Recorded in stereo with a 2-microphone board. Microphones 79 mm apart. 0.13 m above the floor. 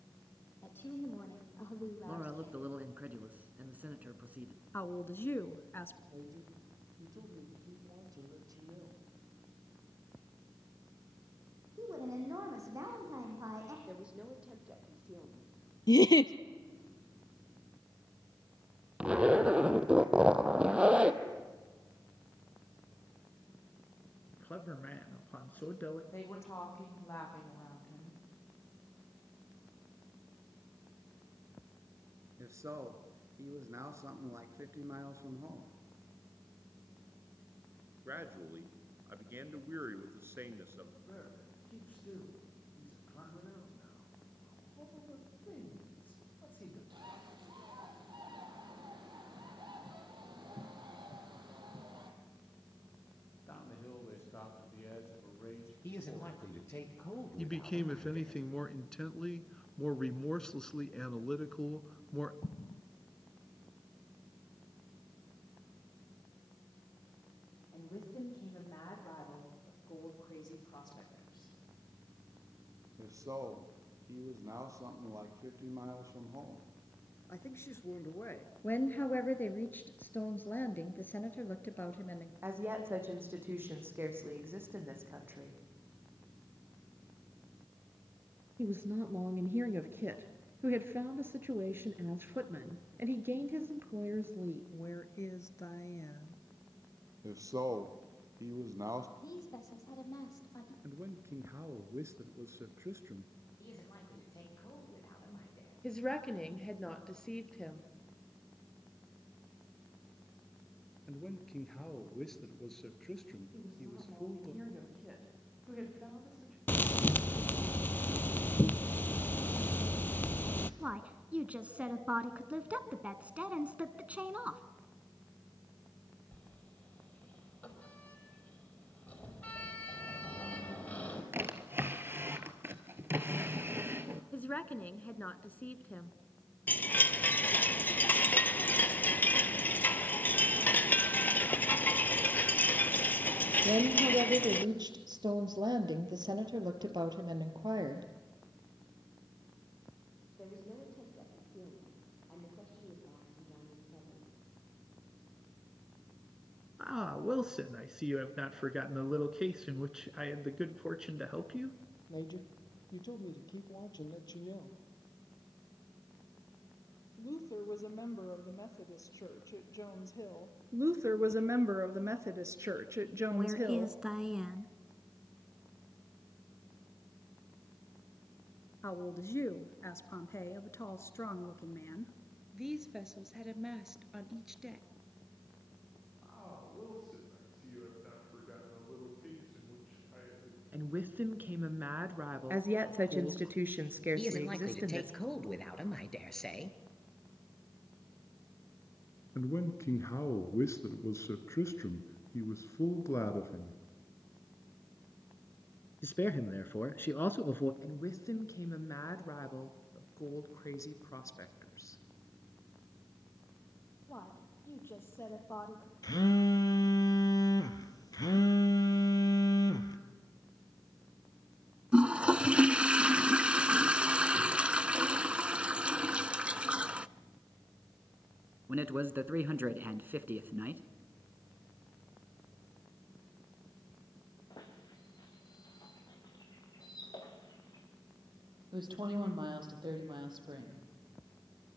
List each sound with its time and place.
0.6 s a woman speaking: 30° left (ahead or behind), 5 m
2.1 s a man speaking: 20° right (ahead or behind), 1.4 m
4.7 s a woman speaking: 30° left (ahead or behind), 1.5 m
6.1 s a man speaking: 50° right (ahead or behind), 6 m
11.8 s a woman speaking: 40° right (ahead or behind), 6.5 m
13.9 s a woman speaking: 15° right (ahead or behind), 4.5 m
15.9 s a giggle: 60° left (ahead or behind), 0.7 m
19.0 s a zipper: 15° right (ahead or behind), 1.8 m
24.3 s a man speaking: 20° left (ahead or behind), 1.5 m
26.1 s a woman speaking: 35° left (ahead or behind), 7 m
32.4 s a man speaking: 40° right (ahead or behind), 2.5 m
38.0 s a man speaking: 30° right (ahead or behind), 2.5 m
41.0 s a man speaking: 20° left (ahead or behind), 8.5 m
46.9 s a bird: 70° right (ahead or behind), 5 m
53.5 s a man speaking: 30° left (ahead or behind), 7.5 m
55.8 s a man speaking: 30° left (ahead or behind), 3.5 m
57.4 s a man speaking: 10° left (ahead or behind), 1.2 m
62.4 s an explosion: 70° left (ahead or behind), 0.6 m
67.7 s a woman speaking: 65° left (ahead or behind), 6.5 m
73.0 s a man speaking: 45° right (ahead or behind), 4 m
77.3 s a man speaking: 30° left (ahead or behind), 2.0 m
78.6 s a woman speaking: 25° left (ahead or behind), 1.9 m
82.4 s a woman speaking: 30° right (ahead or behind), 5.5 m
88.6 s a woman speaking: 30° right (ahead or behind), 2.0 m
94.7 s a woman speaking: 40° left (ahead or behind), 1.6 m
97.2 s a man speaking: 45° right (ahead or behind), 2.5 m
99.2 s a woman speaking: 50° left (ahead or behind), 5.5 m
100.8 s a man speaking: 35° right (ahead or behind), 1.9 m
103.6 s a man speaking: 45° left (ahead or behind), 10 m
105.8 s a woman speaking: 10° left (ahead or behind), 2.5 m
111.1 s a man speaking: 5° left (ahead or behind), 2.5 m
113.5 s a woman speaking: 5° right (ahead or behind), 9 m
116.7 s a thud: 25° left (ahead or behind), 0.8 m
120.8 s a woman speaking: 20° right (ahead or behind), 1.1 m
126.3 s a sliding door: 20° left (ahead or behind), 5.5 m
131.3 s a drawer: 30° right (ahead or behind), 1.4 m
134.3 s a woman speaking: 20° left (ahead or behind), 1.3 m
136.7 s a chime: 25° left (ahead or behind), 0.5 m
143.7 s a woman speaking: 65° right (ahead or behind), 3 m
150.4 s a woman speaking: 10° left (ahead or behind), 6 m
156.8 s a man speaking: 10° right (ahead or behind), 1.3 m
162.1 s a man speaking: 60° left (ahead or behind), 3 m
167.2 s a woman speaking: 45° left (ahead or behind), 2.5 m
170.7 s a woman speaking: 40° right (ahead or behind), 1.7 m
173.3 s a woman speaking: 10° right (ahead or behind), 1.5 m
178.8 s a woman speaking: 35° left (ahead or behind), 1.4 m
182.5 s a woman speaking: 5° right (ahead or behind), 1.8 m
186.2 s a man speaking: centre (ahead or behind), 8.5 m
190.7 s a woman speaking: 25° right (ahead or behind), 1.5 m
192.5 s a woman speaking: 25° right (ahead or behind), 1.8 m
194.2 s a man speaking: 5° left (ahead or behind), 2.5 m
199.3 s a man speaking: 40° left (ahead or behind), 1.9 m
206.0 s a man speaking: 30° left (ahead or behind), 1.4 m
207.8 s a woman speaking: 45° left (ahead or behind), 1.9 m
214.1 s a woman speaking: 30° left (ahead or behind), 5 m
216.0 s a phone buzzing: 55° left (ahead or behind), 1.2 m
221.9 s a toilet flushing: 15° right (ahead or behind), 0.6 m
228.7 s a man speaking: 25° right (ahead or behind), 1.2 m
234.5 s a squeak: 60° left (ahead or behind), 5.5 m
238.7 s a woman speaking: 70° right (ahead or behind), 5 m